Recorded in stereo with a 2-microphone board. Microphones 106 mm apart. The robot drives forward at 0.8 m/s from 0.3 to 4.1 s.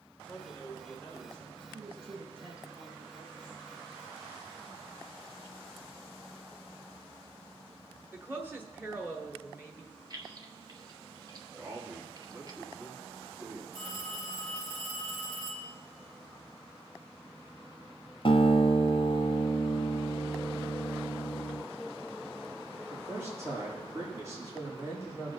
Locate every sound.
0.2 s a man speaking: 10° left (ahead or behind), 4 m; by 1.6 s 5° left (ahead or behind), 5 m
1.7 s a woman speaking: 65° right (ahead or behind), 4 m; by 3.6 s 50° right (ahead or behind), 4.5 m
8.1 s a woman speaking: 20° right (ahead or behind), 1.2 m
10.1 s keys jangling: 40° right (ahead or behind), 1.4 m
11.5 s a man speaking: 45° right (ahead or behind), 4.5 m
13.7 s a phone ringing: centre (ahead or behind), 4.5 m
18.2 s a guitar: 55° left (ahead or behind), 0.8 m
22.9 s a man speaking: 30° right (ahead or behind), 5 m